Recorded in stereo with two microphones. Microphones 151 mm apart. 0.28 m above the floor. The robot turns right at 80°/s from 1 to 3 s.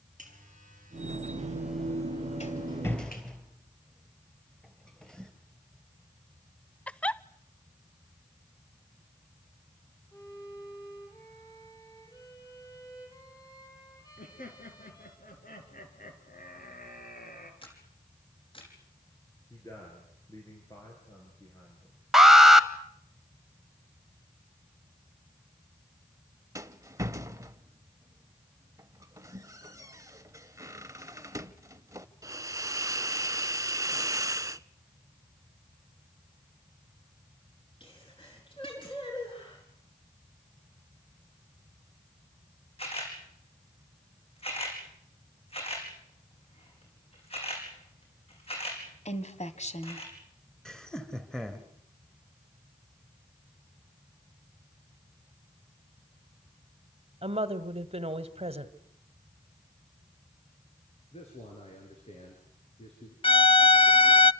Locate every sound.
0.2 s a buzzer: 60° right (ahead or behind), 4 m; by 3.3 s 75° left (ahead or behind), 4 m
2.4 s a rattle: 50° left (ahead or behind), 3 m; by 5.3 s 5° left (ahead or behind), 3 m
6.9 s a giggle: 10° left (ahead or behind), 0.6 m
10.1 s a violin: 25° left (ahead or behind), 5 m
14.2 s laughter: 70° left (ahead or behind), 5 m
17.6 s a camera shutter: 35° left (ahead or behind), 5.5 m
19.5 s a man speaking: 25° left (ahead or behind), 6.5 m
22.1 s an alarm: centre (ahead or behind), 1.3 m
26.6 s a rattle: 20° right (ahead or behind), 1.0 m
32.2 s a hiss: 20° right (ahead or behind), 0.5 m
37.8 s a sneeze: 35° left (ahead or behind), 5 m
42.8 s a camera shutter: 40° left (ahead or behind), 7 m
49.0 s a woman speaking: 50° left (ahead or behind), 2 m
50.6 s laughter: 5° left (ahead or behind), 3 m
57.2 s a woman speaking: 40° right (ahead or behind), 1.5 m
61.1 s a man speaking: 45° left (ahead or behind), 5.5 m
63.2 s a violin: 35° left (ahead or behind), 0.5 m